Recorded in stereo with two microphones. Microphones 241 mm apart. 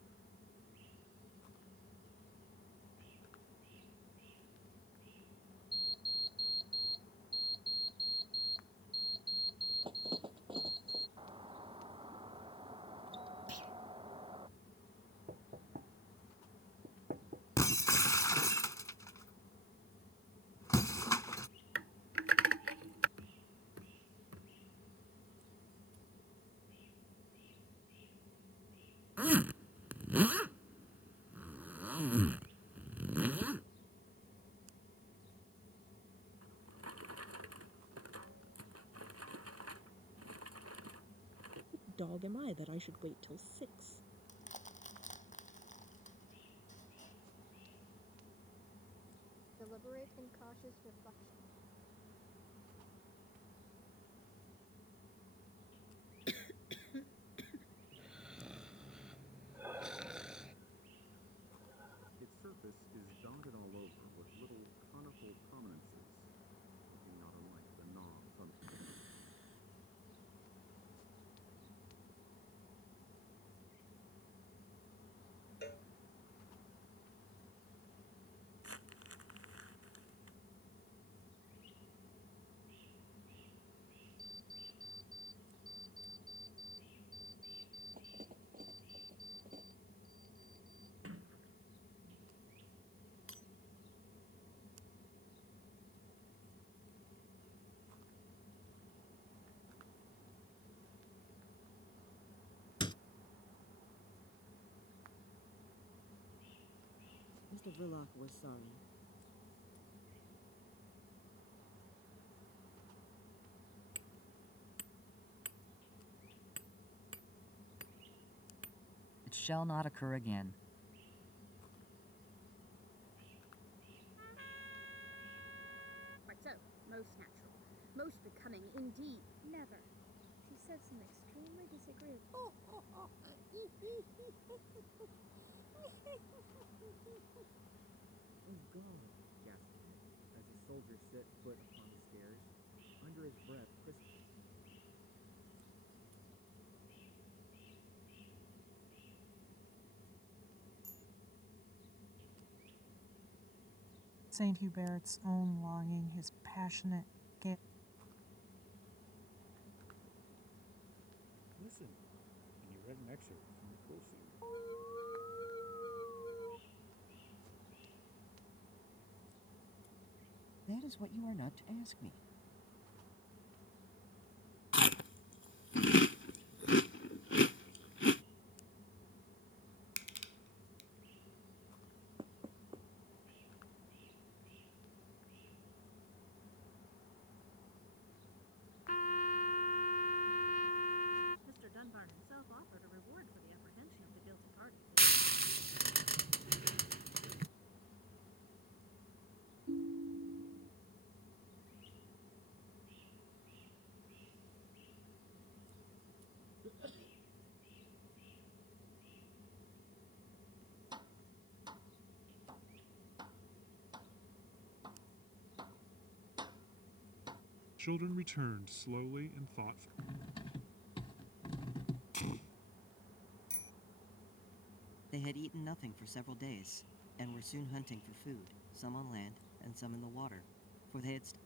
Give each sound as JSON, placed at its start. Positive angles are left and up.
{"t": 5.7, "sound": "an alarm clock", "side_deg": -20}
{"t": 11.2, "sound": "a doorbell", "side_deg": -20}
{"t": 13.5, "sound": "a clunk", "side_deg": -80}
{"t": 15.3, "sound": "knocking", "side_deg": -40}
{"t": 17.6, "sound": "breaking glass", "side_deg": 15}
{"t": 21.8, "sound": "typing on a keyboard", "side_deg": -65}
{"t": 23.2, "sound": "knocking", "side_deg": -80}
{"t": 29.2, "sound": "a zipper", "side_deg": -10}
{"t": 36.4, "sound": "a drawer", "side_deg": -85}
{"t": 41.7, "sound": "a woman speaking", "side_deg": -25}
{"t": 44.3, "sound": "crushing", "side_deg": 30}
{"t": 49.6, "sound": "a woman speaking", "side_deg": 5}
{"t": 56.3, "sound": "a cough", "side_deg": 55}
{"t": 57.9, "sound": "snoring", "side_deg": -5}
{"t": 59.5, "sound": "breathing", "side_deg": -10}
{"t": 62.2, "sound": "a man speaking", "side_deg": -85}
{"t": 68.6, "sound": "breathing", "side_deg": -65}
{"t": 75.6, "sound": "a cowbell", "side_deg": 45}
{"t": 78.6, "sound": "crumpling", "side_deg": -70}
{"t": 84.2, "sound": "an alarm clock", "side_deg": -35}
{"t": 91.0, "sound": "a sliding door", "side_deg": -70}
{"t": 93.3, "sound": "breaking glass", "side_deg": -60}
{"t": 102.8, "sound": "a squeak", "side_deg": 20}
{"t": 107.5, "sound": "a man speaking", "side_deg": 60}
{"t": 114.0, "sound": "hammering", "side_deg": -70}
{"t": 119.3, "sound": "a man speaking", "side_deg": 10}
{"t": 124.2, "sound": "a trumpet", "side_deg": -60}
{"t": 126.3, "sound": "a woman speaking", "side_deg": -50}
{"t": 129.4, "sound": "a woman speaking", "side_deg": -40}
{"t": 132.3, "sound": "laughter", "side_deg": -10}
{"t": 138.4, "sound": "a man speaking", "side_deg": -60}
{"t": 150.8, "sound": "a bicycle bell", "side_deg": 15}
{"t": 154.3, "sound": "a woman speaking", "side_deg": -15}
{"t": 161.5, "sound": "a man speaking", "side_deg": -35}
{"t": 164.4, "sound": "an alarm", "side_deg": 15}
{"t": 170.7, "sound": "a man speaking", "side_deg": 30}
{"t": 174.7, "sound": "chewing", "side_deg": 55}
{"t": 180.0, "sound": "crushing", "side_deg": 50}
{"t": 182.2, "sound": "knocking", "side_deg": -20}
{"t": 188.9, "sound": "a trumpet", "side_deg": 35}
{"t": 191.5, "sound": "a woman speaking", "side_deg": -75}
{"t": 195.0, "sound": "frying", "side_deg": -40}
{"t": 199.7, "sound": "a ringtone", "side_deg": -75}
{"t": 206.6, "sound": "a sneeze", "side_deg": -55}
{"t": 210.9, "sound": "tapping", "side_deg": -20}
{"t": 217.8, "sound": "a man speaking", "side_deg": -45}
{"t": 220.0, "sound": "cutlery clinking", "side_deg": 20}
{"t": 222.1, "sound": "a gunshot", "side_deg": 35}
{"t": 223.5, "sound": "a bicycle bell", "side_deg": 65}
{"t": 225.1, "sound": "a man speaking", "side_deg": 40}